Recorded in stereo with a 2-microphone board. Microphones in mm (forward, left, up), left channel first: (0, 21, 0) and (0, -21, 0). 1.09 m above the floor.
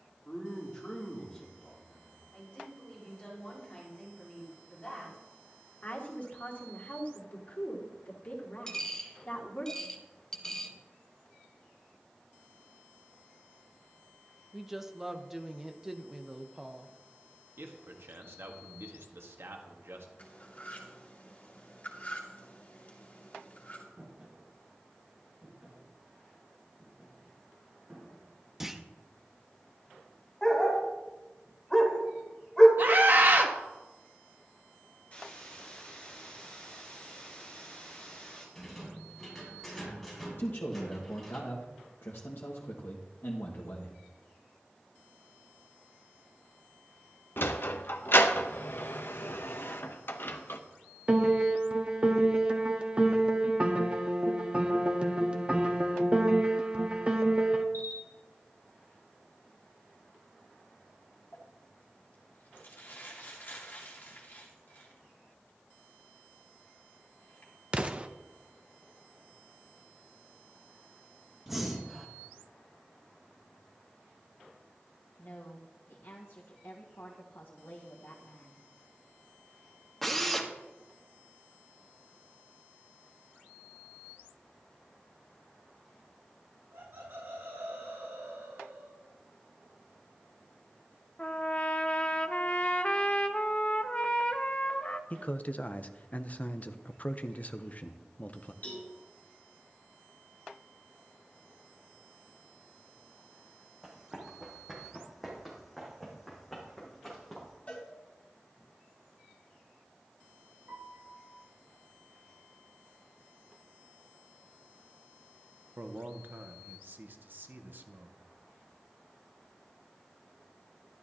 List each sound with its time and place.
0.2 s a man speaking: 20° left (ahead or behind), 3 m
2.3 s a woman speaking: 20° left (ahead or behind), 6 m
5.8 s a woman speaking: 40° left (ahead or behind), 2.5 m
8.7 s a dropped coin: 20° left (ahead or behind), 1.3 m
14.5 s a woman speaking: 10° right (ahead or behind), 0.9 m
17.6 s a man speaking: 70° right (ahead or behind), 1.4 m
20.2 s cutlery clinking: 45° left (ahead or behind), 2.5 m
24.0 s footsteps: 30° right (ahead or behind), 6 m; by 28.2 s 10° right (ahead or behind), 6 m
28.6 s a clunk: 10° right (ahead or behind), 0.7 m
30.4 s a dog barking: 10° left (ahead or behind), 1.9 m
32.8 s a scream: 55° right (ahead or behind), 2 m
35.1 s a hiss: 30° left (ahead or behind), 5 m
38.5 s a rattle: 5° left (ahead or behind), 6 m
40.4 s a man speaking: 60° left (ahead or behind), 1.5 m
47.4 s a sliding door: 55° left (ahead or behind), 0.7 m
51.1 s a piano: 25° right (ahead or behind), 1.1 m
57.7 s a camera shutter: 80° left, 1.3 m
61.3 s crumpling: 55° left (ahead or behind), 2.5 m
67.7 s an explosion: 25° right (ahead or behind), 0.6 m
71.5 s breathing: 5° right (ahead or behind), 1.6 m
75.2 s a woman speaking: 60° left (ahead or behind), 1.6 m
80.0 s a drill: 10° left (ahead or behind), 1.4 m
86.7 s laughter: 80° right, 4 m
91.2 s a trumpet: 25° left (ahead or behind), 0.6 m
95.1 s a man speaking: 35° left (ahead or behind), 0.6 m
98.6 s a cowbell: 40° left (ahead or behind), 4 m
103.8 s running footsteps: 15° right (ahead or behind), 3 m; by 107.6 s 5° left (ahead or behind), 4.5 m
107.7 s a cowbell: 35° left (ahead or behind), 3.5 m
110.7 s a piano: 65° right (ahead or behind), 3 m
115.8 s a man speaking: 50° right (ahead or behind), 0.9 m